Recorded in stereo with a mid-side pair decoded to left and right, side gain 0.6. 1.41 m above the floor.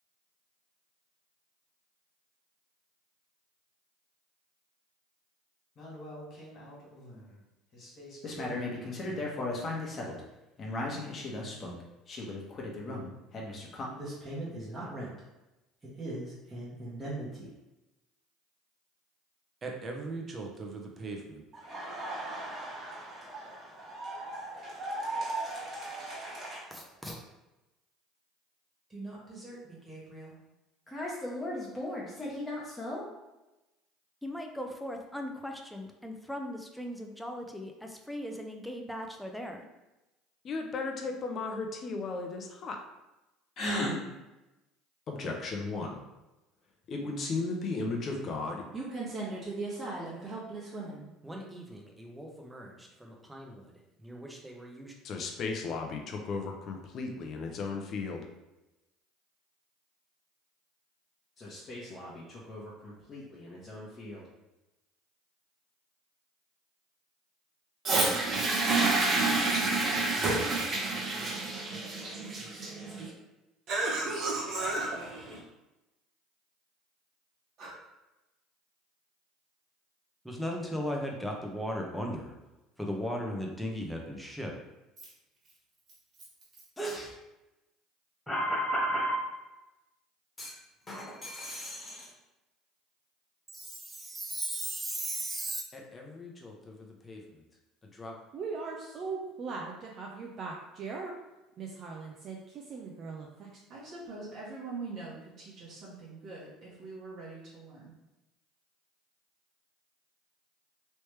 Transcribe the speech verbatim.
This matter may be considered therefore as finally settled, and rising as she thus spoke, she would have quitted the room, had Mister Con— This payment is not rent. It is an indemnity. At every jolt over the pavement, Christ the Lord is born, said he not so? He might go forth unquestioned and thrum the strings of jollity as free as any gay bachelor there. You had better take Mamma her tea while it is hot. Objection one. It would seem that the image of God— You can send her to the asylum for helpless women. One evening, a wolf emerged from a pine wood near which they were used— The space lobby took over completely in its own field. So space lobby took over completely in its own field. It was not until I had got the water under, for the water in the dinghy had been shipped. At every jolt over the pavement, a drop— We are so glad to have you back, dear, Miss Harlan said, kissing the girl affectionately. I suppose everyone we know could teach us something good if we were ready to learn.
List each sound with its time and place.
5.8 s a man speaking: 45° left, 1.8 m
8.2 s a man speaking: 35° left, 1.1 m
14.0 s a man speaking: 20° right, 1.1 m
19.6 s a man speaking: 30° right, 0.8 m
21.5 s laughter: 25° right, 1.9 m
26.7 s writing: 5° left, 0.7 m
28.9 s a woman speaking: 10° right, 1.5 m
30.9 s a woman speaking: 15° left, 1.0 m
34.2 s a woman speaking: straight ahead, 0.5 m
40.5 s a woman speaking: 45° left, 0.6 m
43.6 s a gasp: 55° left, 1.3 m
45.1 s a man speaking: 45° left, 0.7 m
48.7 s a woman speaking: 30° right, 1.3 m
51.2 s a man speaking: 10° right, 0.8 m
55.0 s a man speaking: 50° left, 0.6 m
61.4 s a man speaking: 30° left, 1.0 m
67.8 s a toilet flushing: 35° right, 1.0 m
73.7 s a cough: 55° right, 1.3 m
77.6 s breathing: 60° right, 1.6 m
80.2 s a man speaking: straight ahead, 0.8 m
85.0 s keys jangling: 45° right, 1.6 m
86.8 s a sneeze: 10° left, 0.9 m
88.3 s an alarm: 5° left, 1.5 m
90.4 s a clunk: 25° left, 1.3 m
93.5 s a chime: 15° right, 0.5 m
95.7 s a man speaking: 25° left, 0.8 m
98.3 s a woman speaking: 45° right, 0.5 m
103.7 s a woman speaking: 55° right, 1.2 m